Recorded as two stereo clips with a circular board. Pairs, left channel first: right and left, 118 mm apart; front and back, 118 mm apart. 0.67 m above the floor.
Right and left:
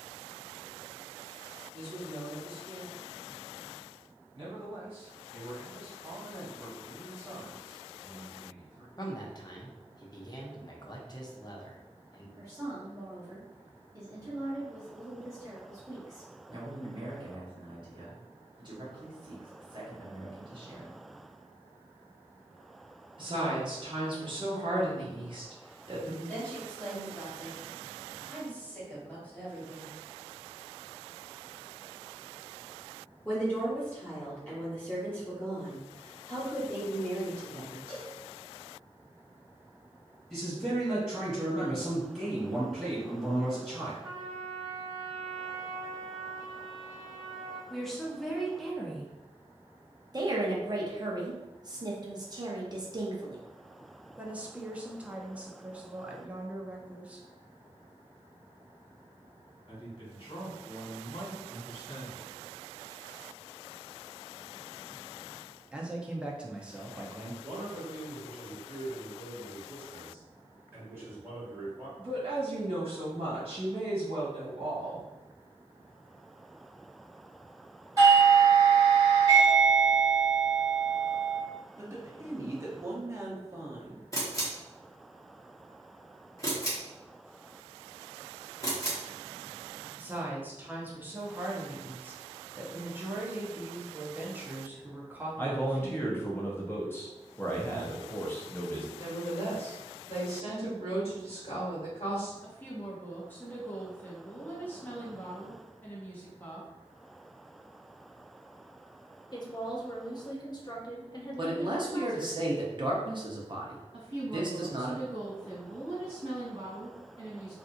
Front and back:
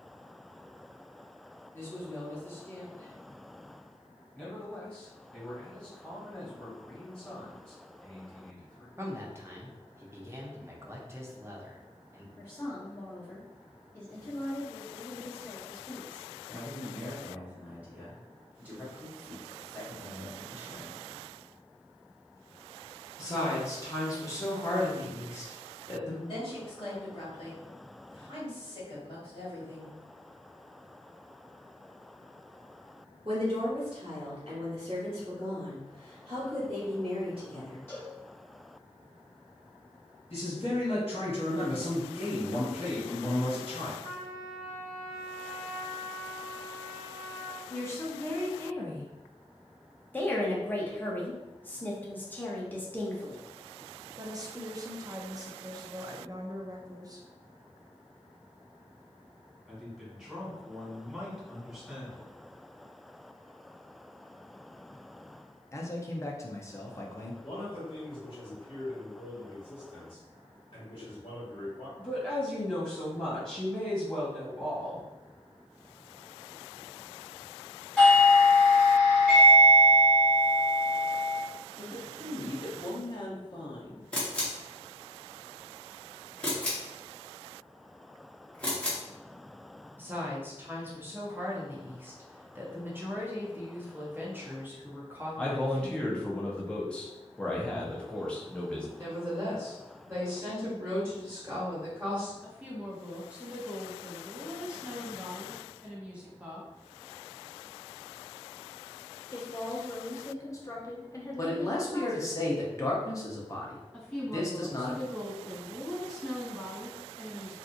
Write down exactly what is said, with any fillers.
This was known as the scandal. Nevertheless, they were as common as forbidden signs in eighteen eighty-three. From that time, he began to neglect his leather. For some, moreover, is interlarded with religious sweets. Now even America has an idea directly seeks second-hand recognition. Besides, times were so hard in the East that the... Then she exclaimed abruptly, I'm sick of most everything. When the door was tiled and when the servants were gone, Hallgood bade them marry together. This is very like trying to remember some game one played when one was a child. You're so very airy. They are in a great hurry, sniffed Miss Terry disdainfully. Let us spare some time, Missus Percival, at yonder records. Had he been drunk, one might understand. As I came back to myself, I claimed one of the things which has appeared in the world of existence, and which is one of the requirements. But as you know so much, you may as well know all. It is a that one man finds. Besides, times were so hard in the East that the majority of these were adventurers who were caught. I volunteered for one of the boats, where I had, of course, no business. Nevertheless, they sent abroad to discover the cost. A few more books and a gold fiddle, and a snow dog, and a music box. Its walls were loosely constructed and had. But unless we are to say that darkness is a body, a few more this does not. A gold fiddle, and a snow dog, and a music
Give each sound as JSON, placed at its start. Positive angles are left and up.
{"t": 1.7, "sound": "a man speaking", "azimuth_deg": 65, "distance_m": 1.1}
{"t": 4.3, "sound": "a man speaking", "azimuth_deg": 80, "distance_m": 1.8}
{"t": 9.0, "sound": "a man speaking", "azimuth_deg": -125, "distance_m": 0.7}
{"t": 12.4, "sound": "a woman speaking", "azimuth_deg": 50, "distance_m": 1.1}
{"t": 16.5, "sound": "a man speaking", "azimuth_deg": 110, "distance_m": 1.2}
{"t": 23.2, "sound": "a woman speaking", "azimuth_deg": 55, "distance_m": 1.2}
{"t": 26.3, "sound": "a woman speaking", "azimuth_deg": -20, "distance_m": 1.4}
{"t": 33.2, "sound": "a woman speaking", "azimuth_deg": -170, "distance_m": 1.7}
{"t": 37.9, "sound": "a cowbell", "azimuth_deg": 70, "distance_m": 1.7}
{"t": 40.3, "sound": "a man speaking", "azimuth_deg": -5, "distance_m": 1.8}
{"t": 44.0, "sound": "a trumpet", "azimuth_deg": 155, "distance_m": 1.2}
{"t": 47.7, "sound": "a woman speaking", "azimuth_deg": -5, "distance_m": 0.8}
{"t": 50.1, "sound": "a woman speaking", "azimuth_deg": 65, "distance_m": 0.7}
{"t": 54.2, "sound": "a woman speaking", "azimuth_deg": 160, "distance_m": 0.5}
{"t": 59.7, "sound": "a man speaking", "azimuth_deg": -95, "distance_m": 1.7}
{"t": 65.7, "sound": "a man speaking", "azimuth_deg": 20, "distance_m": 0.5}
{"t": 67.4, "sound": "a man speaking", "azimuth_deg": 20, "distance_m": 1.3}
{"t": 72.0, "sound": "a woman speaking", "azimuth_deg": 80, "distance_m": 1.8}
{"t": 78.0, "sound": "a doorbell", "azimuth_deg": 75, "distance_m": 1.7}
{"t": 81.8, "sound": "a woman speaking", "azimuth_deg": 30, "distance_m": 0.9}
{"t": 84.1, "sound": "a camera shutter", "azimuth_deg": -70, "distance_m": 1.2}
{"t": 90.0, "sound": "a woman speaking", "azimuth_deg": 140, "distance_m": 0.7}
{"t": 95.4, "sound": "a man speaking", "azimuth_deg": -65, "distance_m": 0.7}
{"t": 99.0, "sound": "a woman speaking", "azimuth_deg": -110, "distance_m": 1.3}
{"t": 102.4, "sound": "a woman speaking", "azimuth_deg": -125, "distance_m": 0.8}
{"t": 109.3, "sound": "a woman speaking", "azimuth_deg": -50, "distance_m": 0.7}
{"t": 111.4, "sound": "a man speaking", "azimuth_deg": 55, "distance_m": 0.8}
{"t": 113.9, "sound": "a woman speaking", "azimuth_deg": 80, "distance_m": 1.8}